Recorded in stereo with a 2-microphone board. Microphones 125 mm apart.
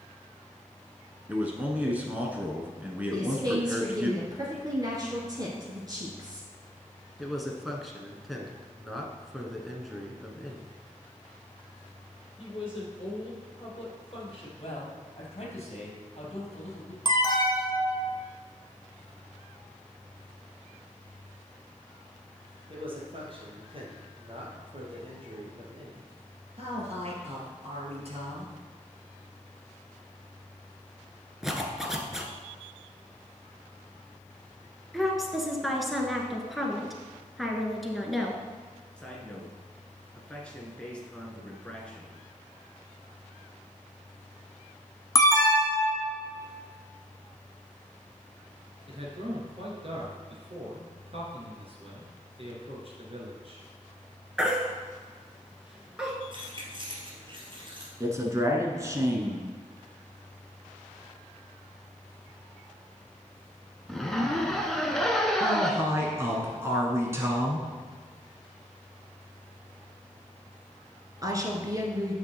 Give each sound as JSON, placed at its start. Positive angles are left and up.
{"t": 1.3, "sound": "a man speaking", "side_deg": -10, "distance_m": 1.1}
{"t": 3.1, "sound": "a woman speaking", "side_deg": -30, "distance_m": 1.5}
{"t": 7.2, "sound": "a man speaking", "side_deg": 0, "distance_m": 1.1}
{"t": 12.4, "sound": "a woman speaking", "side_deg": 40, "distance_m": 3.0}
{"t": 14.6, "sound": "a man speaking", "side_deg": 50, "distance_m": 3.0}
{"t": 17.1, "sound": "an alarm", "side_deg": 35, "distance_m": 0.9}
{"t": 22.7, "sound": "a man speaking", "side_deg": -40, "distance_m": 2.5}
{"t": 26.6, "sound": "a man speaking", "side_deg": -50, "distance_m": 2.5}
{"t": 31.4, "sound": "a zipper", "side_deg": -5, "distance_m": 1.0}
{"t": 34.9, "sound": "a woman speaking", "side_deg": 0, "distance_m": 1.3}
{"t": 39.0, "sound": "a man speaking", "side_deg": 10, "distance_m": 1.7}
{"t": 45.1, "sound": "an alarm", "side_deg": 25, "distance_m": 1.2}
{"t": 48.9, "sound": "a man speaking", "side_deg": -45, "distance_m": 2.0}
{"t": 54.4, "sound": "a baby crying", "side_deg": -5, "distance_m": 1.4}
{"t": 56.3, "sound": "keys jangling", "side_deg": -40, "distance_m": 1.8}
{"t": 58.0, "sound": "a man speaking", "side_deg": -25, "distance_m": 1.2}
{"t": 63.9, "sound": "a zipper", "side_deg": 5, "distance_m": 0.8}
{"t": 65.4, "sound": "a man speaking", "side_deg": -20, "distance_m": 1.1}
{"t": 71.2, "sound": "a woman speaking", "side_deg": -25, "distance_m": 1.4}